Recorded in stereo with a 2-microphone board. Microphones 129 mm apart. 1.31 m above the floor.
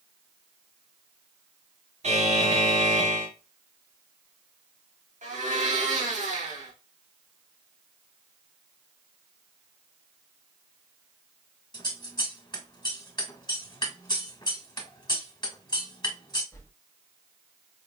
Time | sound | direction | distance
2.0 | a buzzer | 60° right (ahead or behind) | 2 m
5.2 | a blender | 70° right (ahead or behind) | 1.6 m
11.7 | scissors | 30° left (ahead or behind) | 1.3 m
16.5 | a whoosh | 20° left (ahead or behind) | 0.7 m